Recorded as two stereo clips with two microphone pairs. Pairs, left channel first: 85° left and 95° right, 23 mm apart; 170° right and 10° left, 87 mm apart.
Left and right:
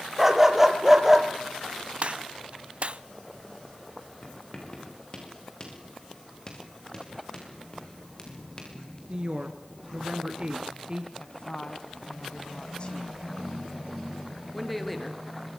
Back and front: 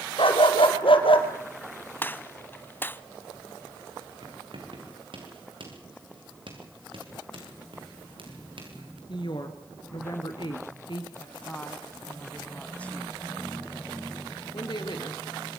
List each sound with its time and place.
0.2 s a dog barking: 170° right, 2.5 m
2.0 s a gunshot: 110° right, 0.6 m
4.2 s writing: 25° left, 5 m
9.1 s a woman speaking: 145° right, 3.5 m
11.2 s a woman speaking: 120° left, 1.8 m
14.5 s a man speaking: 170° left, 3.5 m